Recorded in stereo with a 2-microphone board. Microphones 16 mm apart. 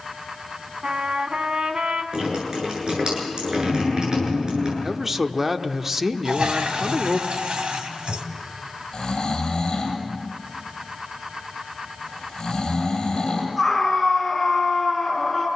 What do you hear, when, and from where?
0.8 s a trumpet: 85° right, 2 m
2.1 s dripping: 50° right (ahead or behind), 9 m
4.8 s a man speaking: 20° right (ahead or behind), 1.0 m
6.2 s a toilet flushing: 70° right (ahead or behind), 2.5 m
8.9 s snoring: 40° left (ahead or behind), 7.5 m
13.6 s a scream: centre (ahead or behind), 5.5 m